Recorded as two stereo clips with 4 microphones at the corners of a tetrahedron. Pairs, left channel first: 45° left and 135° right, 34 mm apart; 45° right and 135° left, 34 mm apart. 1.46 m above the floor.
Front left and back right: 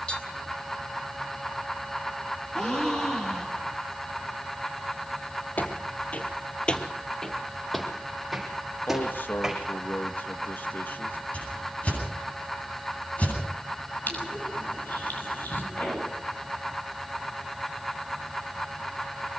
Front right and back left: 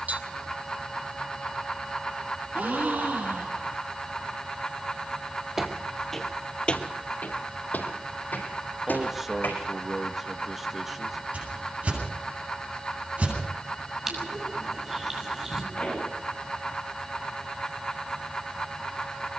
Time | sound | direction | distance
0.1 | tapping | 100° left | 2.5 m
2.5 | a gasp | 115° left | 8.5 m
5.6 | footsteps | 60° left | 2.5 m
8.9 | a man speaking | 55° left | 1.8 m
11.3 | a whoosh | 90° left | 10 m
14.1 | crushing | 60° left | 7 m
15.8 | a pop | 15° left | 7.5 m